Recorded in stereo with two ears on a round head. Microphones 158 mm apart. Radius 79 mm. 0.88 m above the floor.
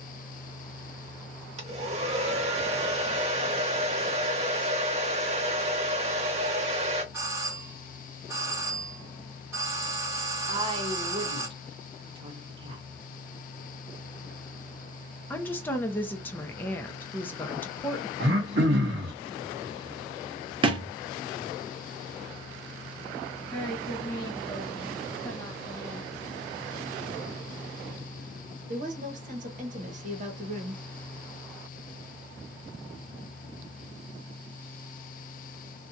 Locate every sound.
1.6 s a hair dryer: 35° right (ahead or behind), 0.7 m
7.1 s a doorbell: 15° right (ahead or behind), 1.1 m
10.5 s a woman speaking: 30° right (ahead or behind), 0.9 m
15.3 s a woman speaking: 10° left (ahead or behind), 0.6 m
18.2 s throat clearing: 65° right (ahead or behind), 1.1 m
20.6 s a thud: 30° right (ahead or behind), 0.5 m
23.5 s a woman speaking: 20° left (ahead or behind), 1.6 m
28.7 s a woman speaking: 45° right (ahead or behind), 1.0 m